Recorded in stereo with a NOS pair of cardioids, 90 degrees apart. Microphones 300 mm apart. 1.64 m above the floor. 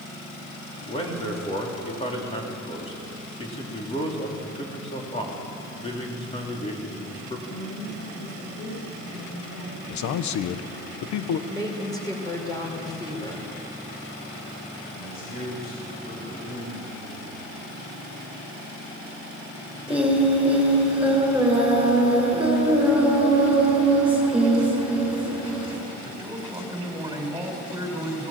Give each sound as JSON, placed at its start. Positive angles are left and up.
{"t": 0.9, "sound": "a man speaking", "azimuth_deg": 20, "distance_m": 3.5}
{"t": 7.5, "sound": "a woman speaking", "azimuth_deg": 60, "distance_m": 7.0}
{"t": 9.9, "sound": "a man speaking", "azimuth_deg": 70, "distance_m": 1.3}
{"t": 11.5, "sound": "a woman speaking", "azimuth_deg": 10, "distance_m": 5.5}
{"t": 15.0, "sound": "a man speaking", "azimuth_deg": 30, "distance_m": 7.5}
{"t": 19.9, "sound": "singing", "azimuth_deg": -5, "distance_m": 6.0}
{"t": 26.0, "sound": "a man speaking", "azimuth_deg": -10, "distance_m": 5.5}